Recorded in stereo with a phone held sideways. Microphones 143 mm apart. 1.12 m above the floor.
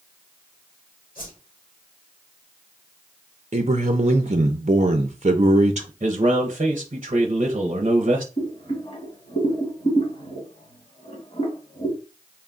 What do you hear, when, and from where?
1.1 s a whoosh: 80° left, 3.5 m
3.5 s a man speaking: 55° right (ahead or behind), 0.5 m
6.0 s a man speaking: 50° right (ahead or behind), 0.6 m
8.4 s boiling: 50° left (ahead or behind), 2.5 m